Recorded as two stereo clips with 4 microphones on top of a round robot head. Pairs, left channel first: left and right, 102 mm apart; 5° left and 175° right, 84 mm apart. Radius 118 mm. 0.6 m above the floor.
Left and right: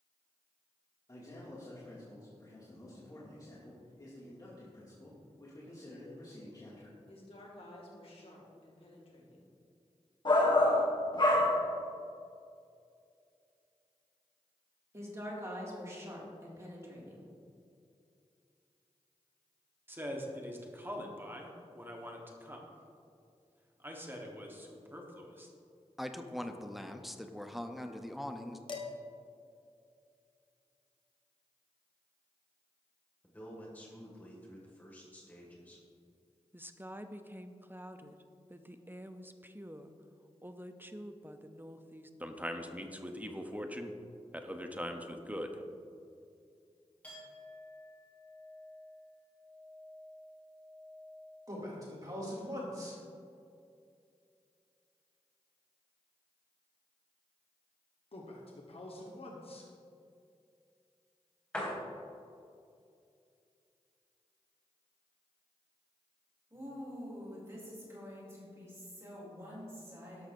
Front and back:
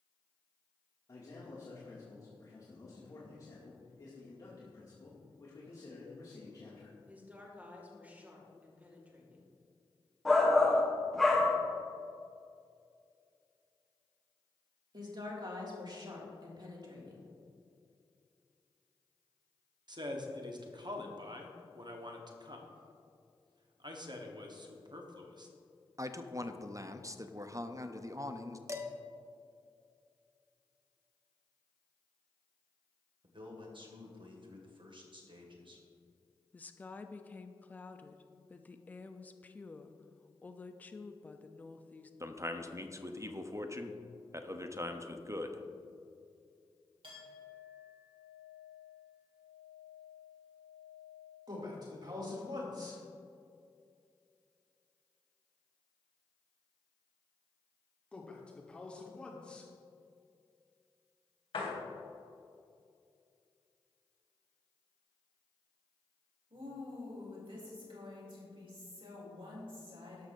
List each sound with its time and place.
1.1 s a man speaking: 40° left, 2.5 m
7.1 s a woman speaking: 115° left, 2 m
10.2 s a shout: 90° left, 1.3 m
14.9 s a woman speaking: 150° right, 2.5 m
19.9 s a man speaking: 155° right, 1.4 m
26.0 s a man speaking: 175° right, 0.8 m
28.7 s dishes clattering: 130° left, 1.1 m
33.2 s a man speaking: 165° left, 2.5 m
36.5 s a woman speaking: 45° right, 0.7 m
42.2 s a man speaking: 155° right, 0.9 m
47.0 s a clink: 165° left, 3 m
51.5 s a man speaking: 145° right, 2.5 m
58.1 s a man speaking: 80° left, 1.5 m
61.5 s a door slam: 10° left, 2.5 m
66.5 s a woman speaking: 155° right, 3.5 m